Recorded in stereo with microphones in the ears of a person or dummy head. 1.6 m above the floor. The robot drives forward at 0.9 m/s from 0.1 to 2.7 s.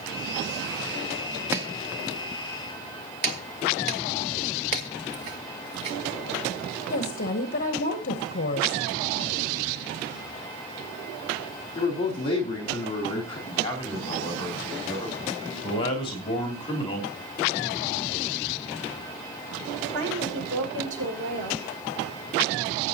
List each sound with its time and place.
1.5 s chopping: 15° right (ahead or behind), 1.2 m; by 6.0 s 25° right (ahead or behind), 0.7 m
6.9 s a woman speaking: 45° left (ahead or behind), 0.9 m
11.8 s a man speaking: 30° left (ahead or behind), 3.5 m
13.5 s a man speaking: 25° left (ahead or behind), 4 m
15.6 s a man speaking: 25° left (ahead or behind), 3 m
19.9 s a woman speaking: 80° right, 5.5 m